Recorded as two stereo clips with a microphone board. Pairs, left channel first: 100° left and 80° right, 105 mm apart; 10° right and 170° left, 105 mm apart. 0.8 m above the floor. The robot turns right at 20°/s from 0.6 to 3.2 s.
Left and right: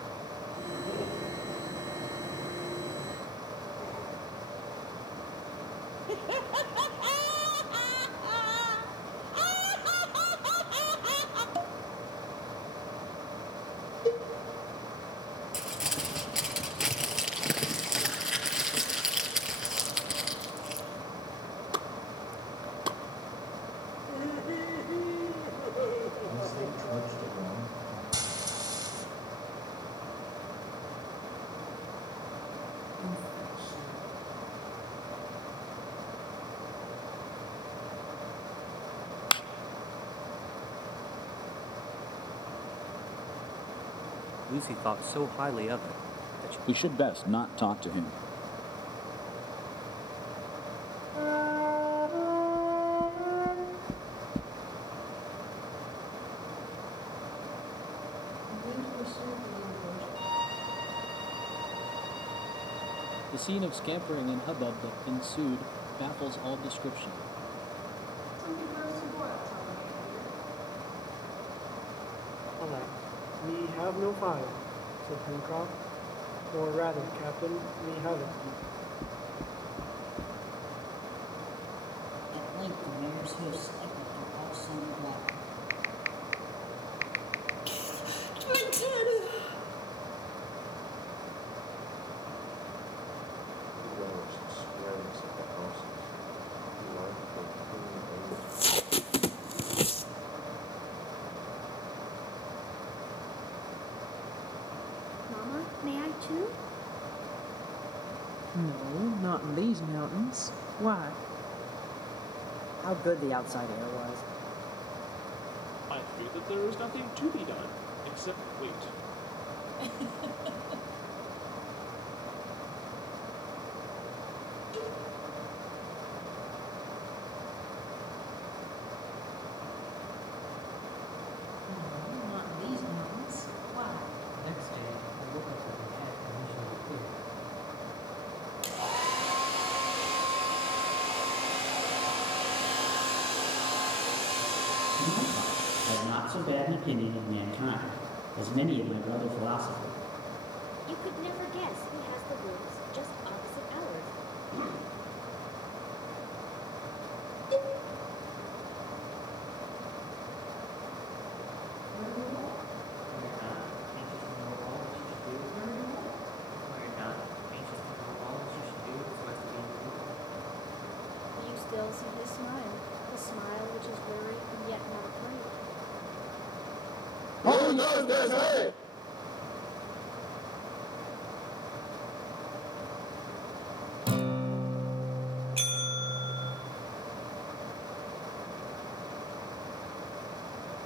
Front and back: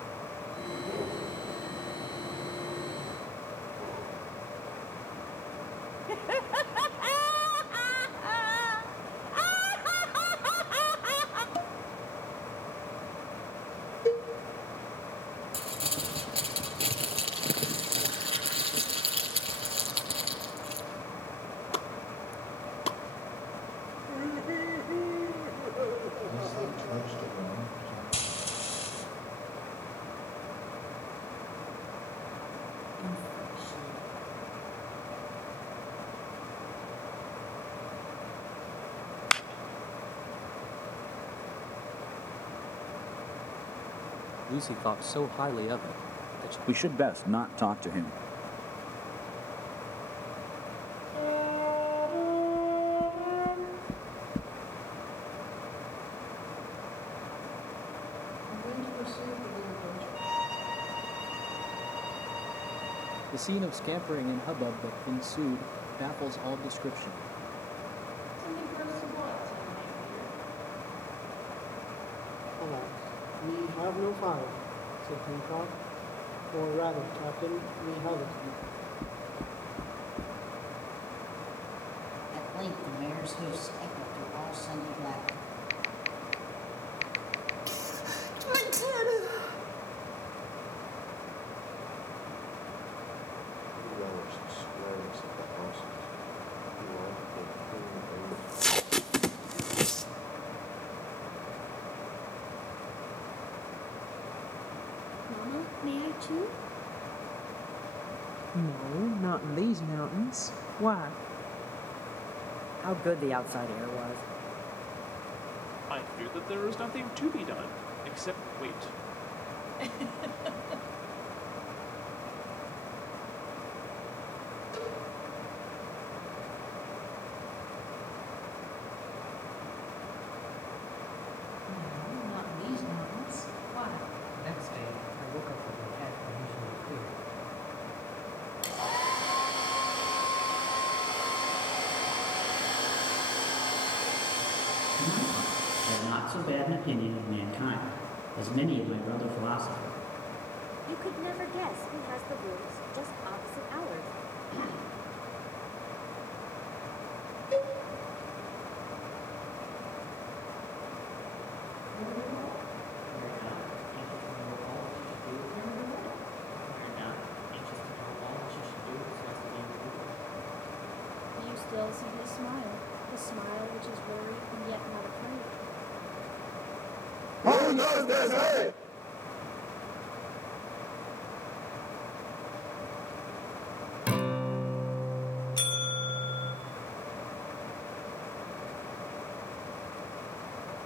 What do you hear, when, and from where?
0.9 s breathing: 115° left, 2 m; by 4.1 s 160° left, 2 m
6.1 s laughter: 80° right, 1.6 m
11.6 s dishes clattering: 45° right, 1.0 m
14.1 s a cowbell: 50° left, 2.5 m
15.5 s crumpling: 165° right, 4 m
21.7 s a pop: 35° right, 1.1 m
24.1 s laughter: 115° left, 2.5 m
26.3 s a man speaking: 15° right, 3.5 m
28.1 s frying: 30° right, 3 m
33.0 s a woman speaking: 30° right, 8.5 m
39.3 s a clap: 70° left, 0.6 m
44.5 s a man speaking: 20° right, 0.5 m
46.7 s a man speaking: 110° left, 0.6 m
51.1 s a flute: 25° right, 2.5 m
52.5 s knocking: 15° left, 0.8 m
58.5 s a woman speaking: 45° right, 4.5 m
60.1 s a violin: 110° right, 6.5 m
63.3 s a man speaking: 120° left, 0.8 m
68.4 s a woman speaking: 20° right, 7.5 m
72.6 s a man speaking: 30° left, 2 m
78.6 s knocking: 175° right, 1.7 m
82.3 s a man speaking: 95° right, 6 m
85.3 s typing on a keyboard: 10° right, 0.6 m
87.7 s a sneeze: 115° left, 1.8 m
93.8 s a man speaking: 35° right, 4 m
98.3 s tape being pulled: 75° left, 1.0 m
105.3 s a woman speaking: straight ahead, 1.9 m
108.5 s a woman speaking: 60° right, 0.9 m
112.8 s a man speaking: 105° left, 1.2 m
115.9 s a woman speaking: 85° left, 2.0 m
119.8 s a giggle: 110° right, 1.4 m
124.7 s a cowbell: 75° right, 7.5 m
131.7 s a woman speaking: 50° right, 5.5 m
134.4 s a man speaking: 95° right, 4.5 m
138.6 s a hair dryer: 55° right, 6.5 m
145.0 s a man speaking: 50° right, 8.5 m
150.8 s a woman speaking: 105° left, 2.5 m
154.3 s a cough: 45° right, 6.5 m
157.5 s a cowbell: 65° left, 3 m
161.9 s a man speaking: 25° right, 10 m
165.5 s a man speaking: 5° right, 8 m
171.4 s a woman speaking: 130° left, 1.6 m
177.4 s a shout: 120° left, 0.5 m
184.1 s a guitar: 115° right, 1.9 m
185.6 s a bell: 60° right, 4.5 m